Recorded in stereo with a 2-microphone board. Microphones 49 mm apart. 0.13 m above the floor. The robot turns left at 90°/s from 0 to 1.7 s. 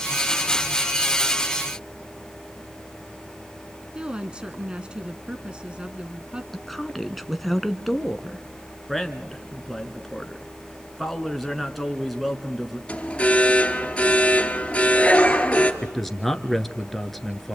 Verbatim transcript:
Still uncertain as to the purposes of the Republic. A cottage without a door. Friend, replied the porter. Fowlers are not always welcome to... It does not rest with Dodson and Fox.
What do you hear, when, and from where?
4.0 s a woman speaking: 20° right (ahead or behind), 1.1 m
6.5 s a woman speaking: centre (ahead or behind), 1.1 m
8.9 s a man speaking: centre (ahead or behind), 1.9 m
12.9 s an alarm: 25° left (ahead or behind), 2.5 m
15.8 s a man speaking: 5° left (ahead or behind), 1.5 m